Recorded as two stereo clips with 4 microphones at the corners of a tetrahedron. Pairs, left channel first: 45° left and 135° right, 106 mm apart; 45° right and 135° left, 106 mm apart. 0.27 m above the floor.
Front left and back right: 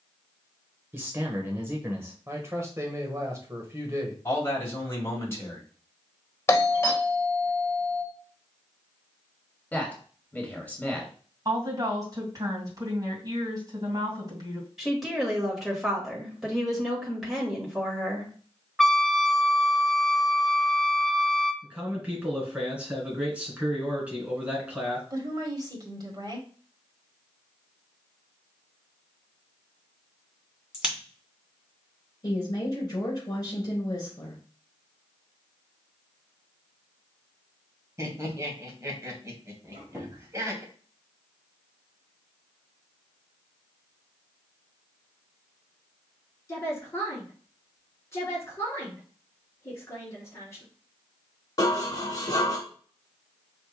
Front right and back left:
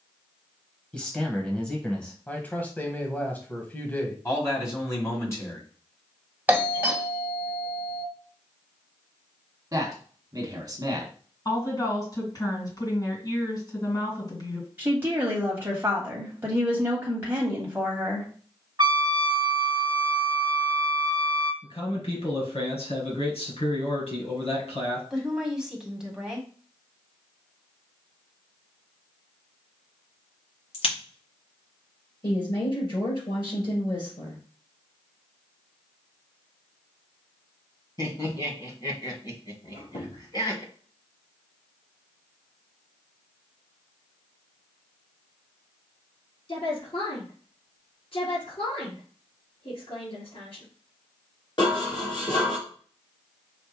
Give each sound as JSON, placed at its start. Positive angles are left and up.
{"t": 0.9, "sound": "a man speaking", "azimuth_deg": -110, "distance_m": 0.9}
{"t": 2.3, "sound": "a man speaking", "azimuth_deg": -105, "distance_m": 1.2}
{"t": 4.2, "sound": "a man speaking", "azimuth_deg": -5, "distance_m": 1.9}
{"t": 6.5, "sound": "a doorbell", "azimuth_deg": 80, "distance_m": 1.5}
{"t": 9.7, "sound": "a man speaking", "azimuth_deg": 110, "distance_m": 1.8}
{"t": 11.4, "sound": "a woman speaking", "azimuth_deg": -90, "distance_m": 2.5}
{"t": 14.8, "sound": "a woman speaking", "azimuth_deg": 145, "distance_m": 1.4}
{"t": 18.8, "sound": "a trumpet", "azimuth_deg": 130, "distance_m": 0.7}
{"t": 21.6, "sound": "a man speaking", "azimuth_deg": -55, "distance_m": 3.0}
{"t": 25.1, "sound": "a woman speaking", "azimuth_deg": -145, "distance_m": 1.6}
{"t": 30.7, "sound": "a crack", "azimuth_deg": -50, "distance_m": 2.5}
{"t": 32.2, "sound": "a woman speaking", "azimuth_deg": -5, "distance_m": 3.5}
{"t": 38.0, "sound": "laughter", "azimuth_deg": -80, "distance_m": 1.9}
{"t": 39.6, "sound": "a squeak", "azimuth_deg": -55, "distance_m": 1.9}
{"t": 46.5, "sound": "a woman speaking", "azimuth_deg": -15, "distance_m": 3.5}
{"t": 51.6, "sound": "dishes clattering", "azimuth_deg": -5, "distance_m": 2.0}